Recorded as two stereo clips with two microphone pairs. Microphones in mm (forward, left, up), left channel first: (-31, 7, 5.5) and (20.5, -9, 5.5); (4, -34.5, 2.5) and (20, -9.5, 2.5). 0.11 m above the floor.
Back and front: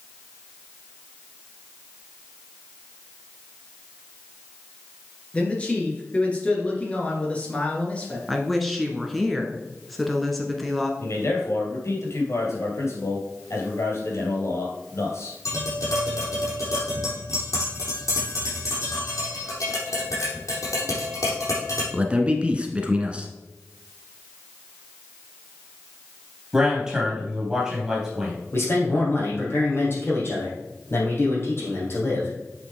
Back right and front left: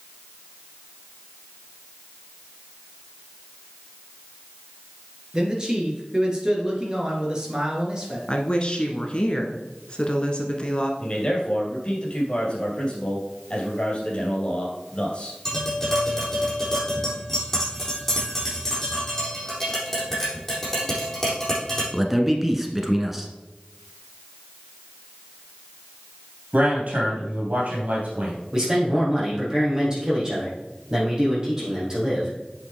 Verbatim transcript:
Then the chief, who had stood looking on with a smile on his face. I wish she were here, said Elizabeth Elot. We may therefore repeat the two parts of our principle as regards the general law, thus. Let there be peace between us. Bran turned and the watching lights waned. We spend more money preparing men to kill each other than we do in teaching them to live.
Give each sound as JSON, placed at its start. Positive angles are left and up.
{"t": 5.3, "sound": "a man speaking", "azimuth_deg": 105, "distance_m": 2.0}
{"t": 8.3, "sound": "a woman speaking", "azimuth_deg": -110, "distance_m": 1.2}
{"t": 11.0, "sound": "a man speaking", "azimuth_deg": 180, "distance_m": 3.0}
{"t": 15.4, "sound": "tapping", "azimuth_deg": 150, "distance_m": 4.0}
{"t": 21.9, "sound": "a man speaking", "azimuth_deg": -5, "distance_m": 1.1}
{"t": 26.5, "sound": "a man speaking", "azimuth_deg": 65, "distance_m": 3.0}
{"t": 28.5, "sound": "a man speaking", "azimuth_deg": 120, "distance_m": 4.0}